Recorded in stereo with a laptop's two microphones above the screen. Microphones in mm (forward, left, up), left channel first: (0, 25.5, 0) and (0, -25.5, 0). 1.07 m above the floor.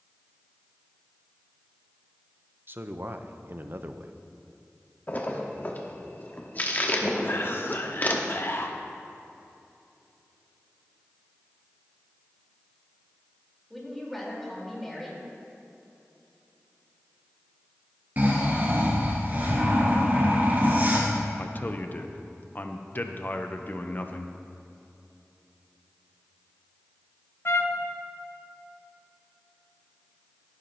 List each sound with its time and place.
2.7 s a man speaking: 45° right (ahead or behind), 0.6 m
5.1 s a splash: 35° left (ahead or behind), 1.3 m
7.2 s a cough: 45° left (ahead or behind), 1.3 m
13.7 s a woman speaking: centre (ahead or behind), 4 m
18.2 s snoring: 40° right (ahead or behind), 2.5 m
21.4 s a man speaking: 35° left (ahead or behind), 0.7 m
27.4 s a trumpet: 55° left (ahead or behind), 0.6 m